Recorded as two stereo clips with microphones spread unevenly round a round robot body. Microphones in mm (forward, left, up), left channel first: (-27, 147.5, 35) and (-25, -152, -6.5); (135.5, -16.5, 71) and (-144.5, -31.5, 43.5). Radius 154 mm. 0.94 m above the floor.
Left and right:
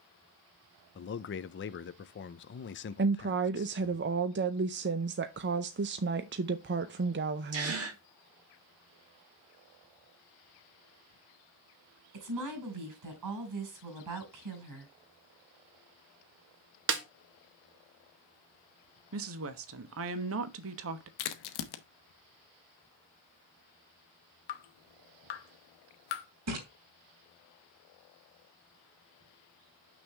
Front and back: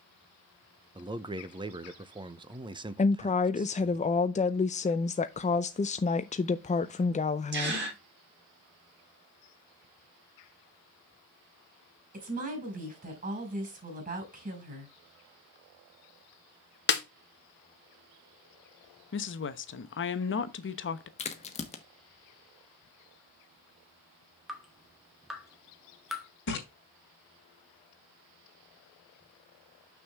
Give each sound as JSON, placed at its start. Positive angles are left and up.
{"t": 0.9, "sound": "a man speaking", "azimuth_deg": 130, "distance_m": 0.7}
{"t": 3.0, "sound": "a woman speaking", "azimuth_deg": -60, "distance_m": 0.6}
{"t": 7.5, "sound": "a gasp", "azimuth_deg": -130, "distance_m": 3.5}
{"t": 12.1, "sound": "a woman speaking", "azimuth_deg": -115, "distance_m": 5.0}
{"t": 16.9, "sound": "a snare drum", "azimuth_deg": -50, "distance_m": 1.5}
{"t": 19.1, "sound": "a woman speaking", "azimuth_deg": -45, "distance_m": 1.1}
{"t": 21.2, "sound": "a crack", "azimuth_deg": 70, "distance_m": 1.1}
{"t": 24.5, "sound": "dripping", "azimuth_deg": 95, "distance_m": 1.3}
{"t": 26.5, "sound": "a splash", "azimuth_deg": -45, "distance_m": 2.5}